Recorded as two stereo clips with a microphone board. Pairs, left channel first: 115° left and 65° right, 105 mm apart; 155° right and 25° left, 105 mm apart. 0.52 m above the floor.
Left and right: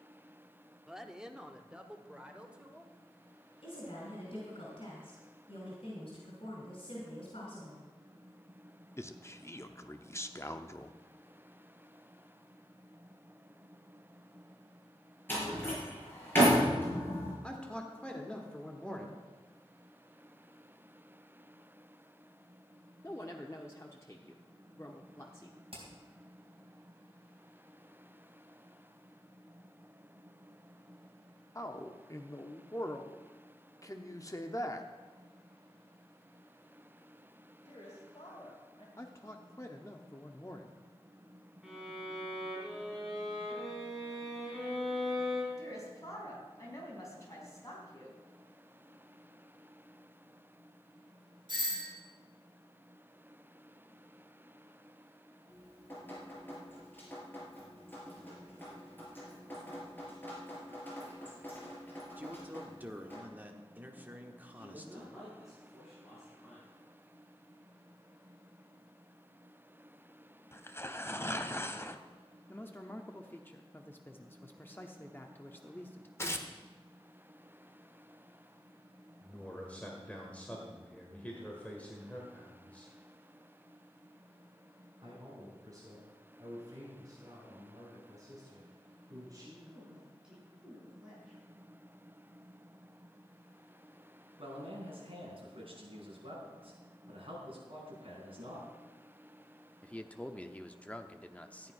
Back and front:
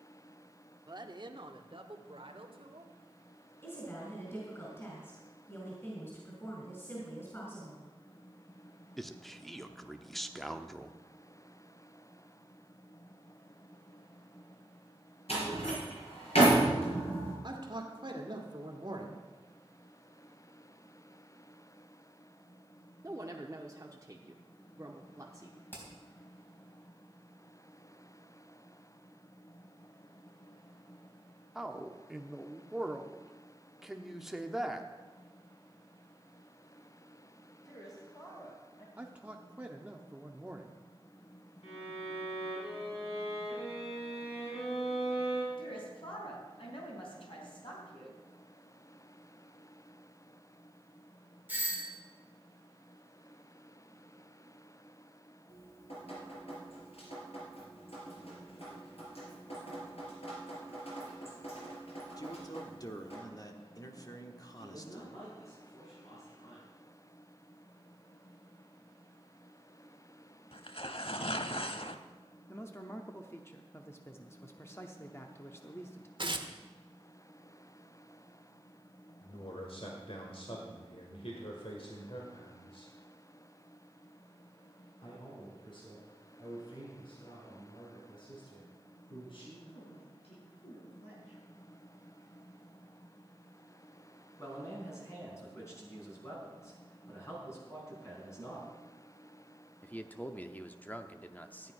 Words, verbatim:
Butt in on a double bridal tool? Isabel had a difficult task. The only thing was to perform it as simply as possible. Isn't he a greedy scoundrel? I've talked quite enough for one morning. No one ever knows how to take you, grumbled Lassie. How in the world can you say that? Dearest Clara, I've talked quite enough for one morning. Dearest Clara, I know we mustn't try to stop you. Do you want to Durham and that interfering Coniston? The most remarkable feature of this business was precisely that to which the least attention. Nora sat down suddenly and hid her face in her hands. I know, Priscilla, our famous star and her sister, who she Well, a man has hands with which to use his weapons, but a helpless quadruped is not. If he had told me that he was drunk and did not see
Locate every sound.
0.9 s a woman speaking: 15° left, 0.8 m; by 2.9 s 10° left, 1.7 m
3.6 s a woman speaking: 135° left, 3.5 m
9.0 s a man speaking: 115° left, 0.7 m
15.3 s a door slam: 175° right, 6 m
17.4 s a man speaking: 35° left, 1.9 m
23.0 s a woman speaking: 65° left, 0.9 m
25.7 s hammering: 85° right, 3.5 m
31.6 s a man speaking: 105° left, 1.0 m
37.6 s a woman speaking: 155° left, 2.5 m
39.0 s a man speaking: 85° left, 0.7 m
41.6 s a violin: 155° right, 5 m
45.6 s a woman speaking: 170° left, 4 m
51.5 s a doorbell: 45° right, 2.0 m
55.5 s dripping: 175° right, 4 m
62.2 s a man speaking: 130° right, 1.2 m
64.5 s a man speaking: 155° right, 7 m
70.5 s tearing paper: straight behind, 0.7 m
72.5 s a man speaking: 165° left, 0.7 m
76.2 s tearing paper: 50° left, 1.0 m
79.2 s a man speaking: 170° right, 1.9 m
85.0 s a man speaking: 120° right, 4.5 m
89.7 s a woman speaking: 150° right, 5 m
94.4 s a man speaking: 95° right, 4 m
99.8 s a man speaking: 165° left, 0.7 m